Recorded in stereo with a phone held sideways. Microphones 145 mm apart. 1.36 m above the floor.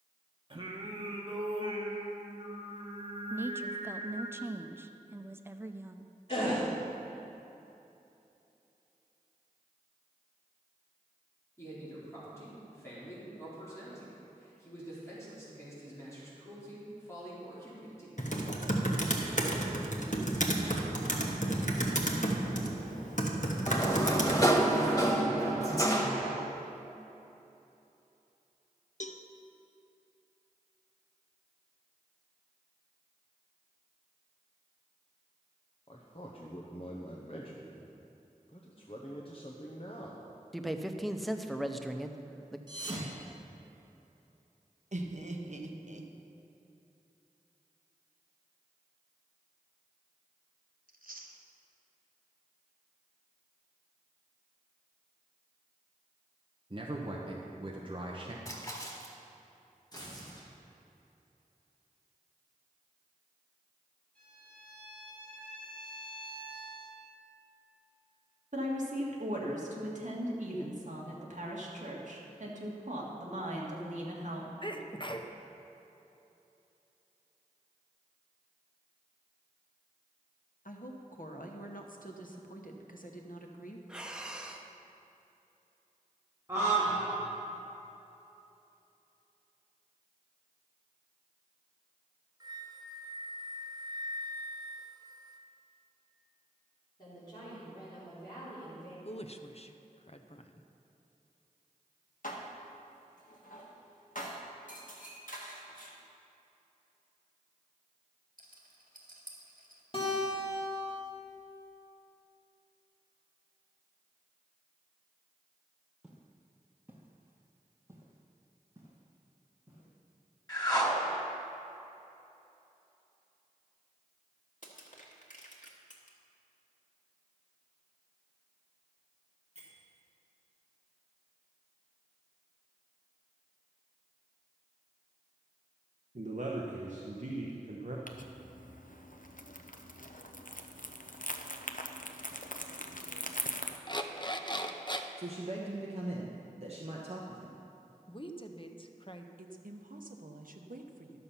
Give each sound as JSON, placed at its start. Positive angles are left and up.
{"t": 0.5, "sound": "singing", "side_deg": -35, "distance_m": 1.2}
{"t": 3.3, "sound": "a woman speaking", "side_deg": -15, "distance_m": 0.5}
{"t": 6.3, "sound": "a gasp", "side_deg": 40, "distance_m": 3.0}
{"t": 11.6, "sound": "a man speaking", "side_deg": 20, "distance_m": 3.5}
{"t": 18.2, "sound": "typing on a keyboard", "side_deg": 60, "distance_m": 1.1}
{"t": 23.7, "sound": "a sliding door", "side_deg": 25, "distance_m": 1.3}
{"t": 29.0, "sound": "a cowbell", "side_deg": 60, "distance_m": 0.5}
{"t": 35.9, "sound": "a man speaking", "side_deg": 40, "distance_m": 0.9}
{"t": 40.5, "sound": "a man speaking", "side_deg": 0, "distance_m": 0.6}
{"t": 42.7, "sound": "a thud", "side_deg": -30, "distance_m": 1.9}
{"t": 44.9, "sound": "laughter", "side_deg": -55, "distance_m": 1.0}
{"t": 50.9, "sound": "chewing", "side_deg": -80, "distance_m": 0.9}
{"t": 56.7, "sound": "a man speaking", "side_deg": -35, "distance_m": 1.0}
{"t": 58.5, "sound": "a splash", "side_deg": 20, "distance_m": 1.4}
{"t": 59.9, "sound": "tearing paper", "side_deg": 25, "distance_m": 1.9}
{"t": 64.2, "sound": "a violin", "side_deg": 5, "distance_m": 4.0}
{"t": 68.5, "sound": "a woman speaking", "side_deg": -55, "distance_m": 1.9}
{"t": 74.6, "sound": "a sneeze", "side_deg": 35, "distance_m": 0.7}
{"t": 80.7, "sound": "a woman speaking", "side_deg": 70, "distance_m": 1.1}
{"t": 83.9, "sound": "breathing", "side_deg": -5, "distance_m": 0.7}
{"t": 86.5, "sound": "a scream", "side_deg": -20, "distance_m": 2.0}
{"t": 92.4, "sound": "a flute", "side_deg": -25, "distance_m": 0.9}
{"t": 97.0, "sound": "a woman speaking", "side_deg": 30, "distance_m": 4.0}
{"t": 99.0, "sound": "a woman speaking", "side_deg": 45, "distance_m": 0.5}
{"t": 102.2, "sound": "dishes clattering", "side_deg": 65, "distance_m": 1.3}
{"t": 108.4, "sound": "a rattle", "side_deg": -75, "distance_m": 1.7}
{"t": 109.9, "sound": "a guitar", "side_deg": 35, "distance_m": 2.0}
{"t": 116.0, "sound": "footsteps", "side_deg": -5, "distance_m": 1.5}
{"t": 120.5, "sound": "a whoosh", "side_deg": 25, "distance_m": 1.8}
{"t": 124.6, "sound": "crushing", "side_deg": 60, "distance_m": 1.3}
{"t": 129.6, "sound": "a bell", "side_deg": -50, "distance_m": 1.8}
{"t": 136.2, "sound": "a man speaking", "side_deg": -60, "distance_m": 0.9}
{"t": 138.1, "sound": "crumpling", "side_deg": 65, "distance_m": 0.6}
{"t": 143.9, "sound": "an alarm clock", "side_deg": 30, "distance_m": 0.5}
{"t": 145.2, "sound": "a man speaking", "side_deg": -45, "distance_m": 0.9}
{"t": 148.1, "sound": "a woman speaking", "side_deg": 35, "distance_m": 0.6}
{"t": 149.4, "sound": "a woman speaking", "side_deg": -75, "distance_m": 0.9}